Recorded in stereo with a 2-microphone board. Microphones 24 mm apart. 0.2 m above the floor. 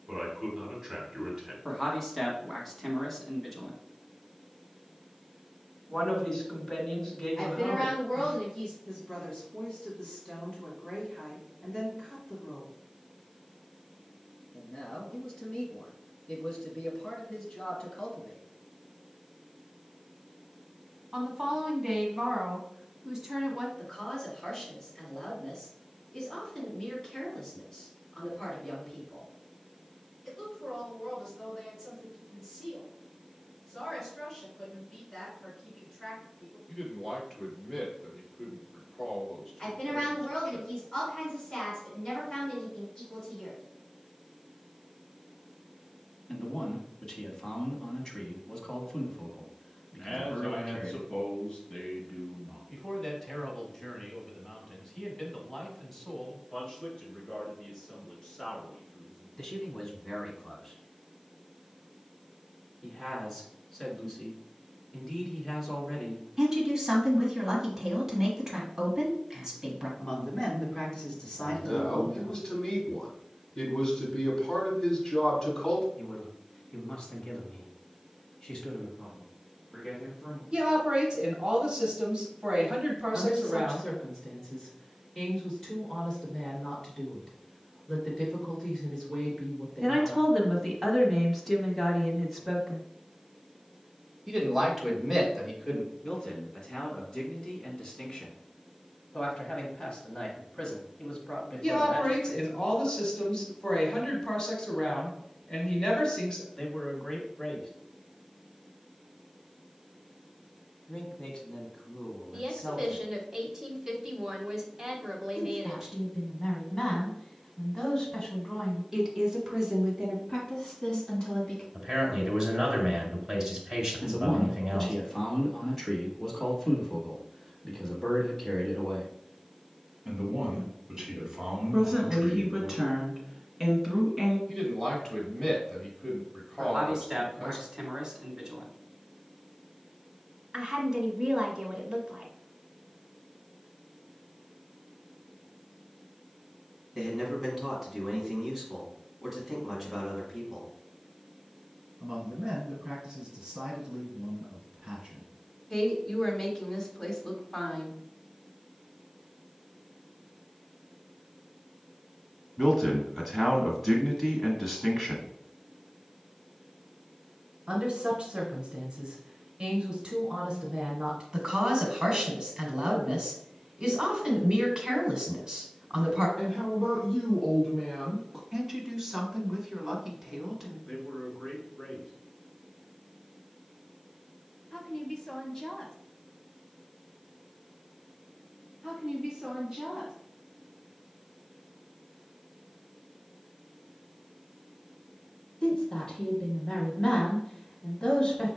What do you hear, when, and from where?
0.1 s a man speaking: 20° right (ahead or behind), 1.4 m
1.6 s a man speaking: 5° left (ahead or behind), 1.3 m
5.9 s a woman speaking: 25° left (ahead or behind), 1.7 m
7.4 s a woman speaking: 10° left (ahead or behind), 1.9 m
8.9 s a woman speaking: 35° left (ahead or behind), 1.7 m
14.5 s a man speaking: 40° left (ahead or behind), 2.0 m
21.1 s a woman speaking: 20° right (ahead or behind), 1.2 m
23.8 s a woman speaking: 20° left (ahead or behind), 2 m
30.2 s a woman speaking: 5° left (ahead or behind), 2.5 m
36.7 s a man speaking: 15° left (ahead or behind), 2.5 m
39.6 s a woman speaking: 20° left (ahead or behind), 2 m
46.3 s a man speaking: 25° left (ahead or behind), 1.2 m
50.0 s a man speaking: 40° left (ahead or behind), 2 m
52.7 s a man speaking: 15° left (ahead or behind), 1.1 m
56.5 s a man speaking: 25° left (ahead or behind), 2.5 m
59.4 s a man speaking: 20° left (ahead or behind), 1.3 m
62.8 s a man speaking: 15° left (ahead or behind), 2 m
66.4 s a woman speaking: 20° right (ahead or behind), 1.5 m
70.0 s a man speaking: 30° left (ahead or behind), 1.7 m
71.4 s a man speaking: 15° left (ahead or behind), 1.5 m
76.0 s a man speaking: 40° left (ahead or behind), 1.6 m
79.0 s a man speaking: 5° left (ahead or behind), 1.8 m
80.5 s a woman speaking: 25° right (ahead or behind), 1.2 m
83.1 s a woman speaking: 20° left (ahead or behind), 2.5 m
89.8 s a woman speaking: 5° left (ahead or behind), 1.1 m
94.3 s a man speaking: centre (ahead or behind), 1.5 m
96.0 s a man speaking: 35° left (ahead or behind), 1.8 m
99.1 s a man speaking: 45° left (ahead or behind), 1.4 m
101.6 s a woman speaking: 30° left (ahead or behind), 1.4 m
106.6 s a man speaking: 20° left (ahead or behind), 1.0 m
110.9 s a man speaking: 40° left (ahead or behind), 1.7 m
112.3 s a woman speaking: 20° right (ahead or behind), 1.1 m
115.3 s a woman speaking: 30° left (ahead or behind), 1.7 m
118.9 s a woman speaking: 5° right (ahead or behind), 1.4 m
120.3 s a woman speaking: 35° left (ahead or behind), 1.9 m
121.7 s a man speaking: 20° right (ahead or behind), 1.7 m
124.0 s a man speaking: 10° left (ahead or behind), 1.4 m
130.1 s a man speaking: 20° right (ahead or behind), 1.4 m
131.7 s a woman speaking: 10° right (ahead or behind), 2 m
134.5 s a man speaking: 5° left (ahead or behind), 1.3 m
136.6 s a man speaking: 25° right (ahead or behind), 1.0 m
140.5 s a woman speaking: 25° right (ahead or behind), 1.1 m
146.9 s a man speaking: 10° right (ahead or behind), 1.6 m
152.0 s a man speaking: 30° right (ahead or behind), 1.7 m
155.7 s a woman speaking: 20° left (ahead or behind), 1.4 m
162.6 s a man speaking: centre (ahead or behind), 1.4 m
167.7 s a woman speaking: 35° right (ahead or behind), 1.3 m
171.3 s a woman speaking: 30° right (ahead or behind), 1.6 m
176.4 s a woman speaking: 10° left (ahead or behind), 1.2 m
178.5 s a woman speaking: 10° right (ahead or behind), 1.4 m
180.9 s a man speaking: 30° left (ahead or behind), 2 m
184.7 s a woman speaking: 25° left (ahead or behind), 1.2 m
188.8 s a woman speaking: 10° right (ahead or behind), 1.8 m
195.6 s a woman speaking: 25° left (ahead or behind), 1.2 m